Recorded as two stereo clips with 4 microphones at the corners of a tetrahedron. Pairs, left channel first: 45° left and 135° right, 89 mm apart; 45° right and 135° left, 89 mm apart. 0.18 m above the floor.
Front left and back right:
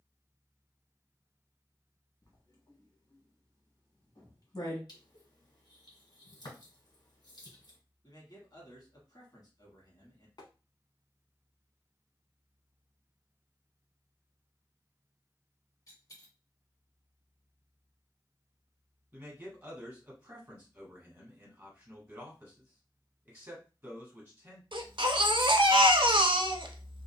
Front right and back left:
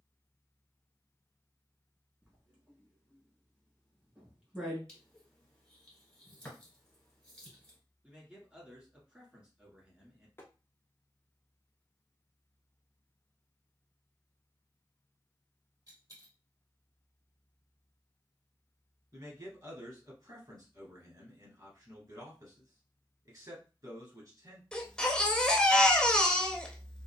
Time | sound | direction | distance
2.2 | writing | 60° left | 1.2 m
4.9 | crushing | 35° left | 1.9 m
8.0 | a man speaking | 60° left | 1.5 m
10.4 | tapping | 15° left | 0.6 m
15.9 | a dropped coin | 95° left | 2 m
19.1 | a man speaking | 160° left | 1.6 m
24.7 | a baby crying | 125° right | 0.6 m